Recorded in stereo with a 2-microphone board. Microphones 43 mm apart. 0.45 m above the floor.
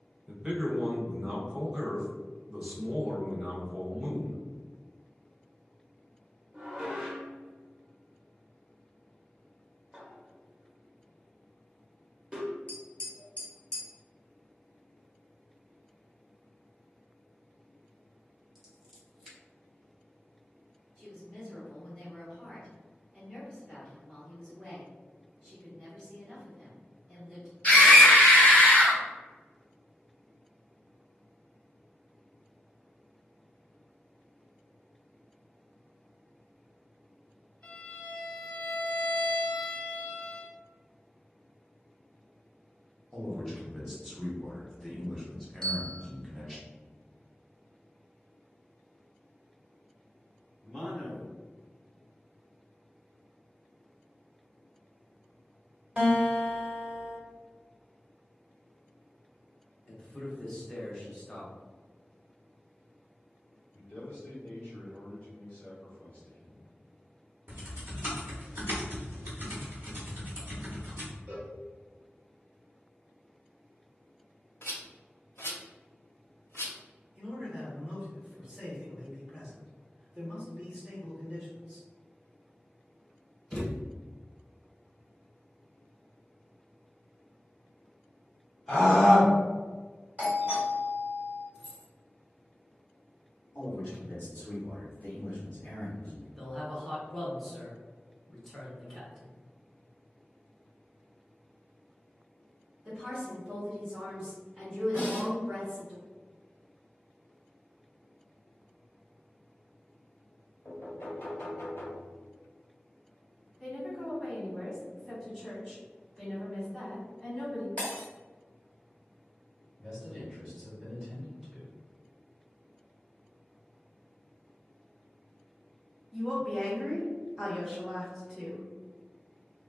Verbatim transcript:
The bigger one we now call Earth, the smaller we now call Moon. She was miserable when they were apart, and nervous about him while he was away. She could never see enough of him, and lived... All of which convinced Sweetwater that the Englishman's errand was in connection. Mano. At the foot of this stair, she stopped. You devastate nature in order to make sacrifice to him. In order to have a motive for saving Lady Present, there must be stable conditions. Ah! All of which convinced Sweetwater that the Englishman's errand. They'll have a hot run, sir, returned the captain. The parson folded his arms and drew in long breaths of They never go away anywhere except to church. They never miss that, and nobody... Vested interests have been attended to. You won't be angry? Alyosha laughed too.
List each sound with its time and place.
0.3 s a man speaking: 20° right (ahead or behind), 0.7 m
6.5 s dishes clattering: 15° right (ahead or behind), 1.0 m
12.7 s tapping: 30° left (ahead or behind), 0.9 m
18.6 s scissors: 5° right (ahead or behind), 1.0 m
21.0 s a woman speaking: 5° left (ahead or behind), 1.1 m
27.6 s a scream: 30° left (ahead or behind), 1.1 m
37.6 s a violin: 35° left (ahead or behind), 0.7 m
43.1 s a man speaking: centre (ahead or behind), 0.9 m
45.6 s a bell: 15° left (ahead or behind), 0.7 m
50.6 s a man speaking: 10° left (ahead or behind), 1.1 m
56.0 s a guitar: 25° right (ahead or behind), 1.1 m
59.9 s a man speaking: 25° left (ahead or behind), 0.8 m
63.7 s a man speaking: 20° left (ahead or behind), 1.1 m
67.5 s typing on a keyboard: 45° right (ahead or behind), 1.2 m
71.3 s a cowbell: 45° right (ahead or behind), 1.7 m
74.6 s a rattle: 65° left (ahead or behind), 0.5 m
77.2 s a man speaking: 20° right (ahead or behind), 1.2 m
83.5 s a thud: 20° left (ahead or behind), 0.8 m
88.7 s a scream: 25° left (ahead or behind), 1.5 m
90.2 s a doorbell: 30° right (ahead or behind), 1.4 m
91.5 s keys jangling: 5° left (ahead or behind), 0.8 m
93.5 s a man speaking: 35° left (ahead or behind), 1.1 m
96.4 s a man speaking: 5° left (ahead or behind), 1.0 m
102.8 s a woman speaking: 20° right (ahead or behind), 1.0 m
105.0 s a snare drum: 40° left (ahead or behind), 1.5 m
110.7 s knocking: 55° left (ahead or behind), 1.0 m
113.6 s a woman speaking: 5° left (ahead or behind), 1.6 m
117.8 s breaking glass: 30° left (ahead or behind), 0.9 m
119.8 s a man speaking: 5° right (ahead or behind), 1.6 m
126.1 s a woman speaking: 5° right (ahead or behind), 0.9 m